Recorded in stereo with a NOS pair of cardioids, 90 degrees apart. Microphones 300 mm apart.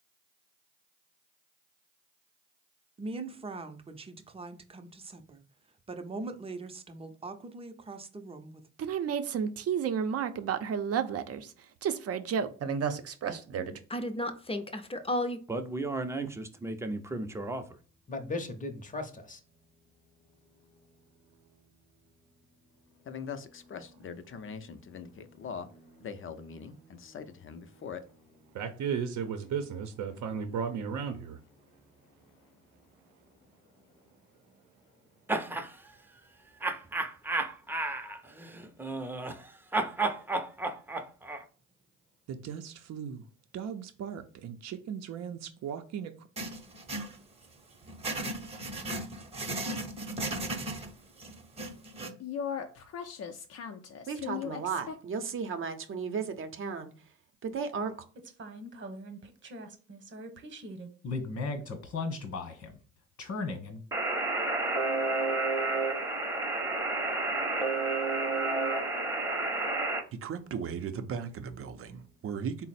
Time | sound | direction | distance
3.0 | a woman speaking | 20° right | 0.6 m
8.8 | a woman speaking | 50° right | 0.6 m
12.6 | a man speaking | 55° right | 0.8 m
13.9 | a woman speaking | 20° left | 0.6 m
15.5 | a man speaking | 10° right | 0.5 m
18.1 | a man speaking | 25° left | 0.7 m
23.1 | a man speaking | 45° left | 0.5 m
28.6 | a man speaking | 65° right | 0.7 m
35.3 | laughter | 5° right | 0.6 m
42.3 | a woman speaking | 60° right | 0.6 m
46.4 | writing | 20° right | 0.8 m
52.2 | a woman speaking | 55° left | 0.5 m
54.1 | a woman speaking | 45° right | 0.7 m
58.1 | a woman speaking | 40° right | 1.0 m
61.0 | a man speaking | 55° left | 1.1 m
63.9 | a buzzer | 10° right | 0.8 m
70.1 | a man speaking | 50° right | 0.6 m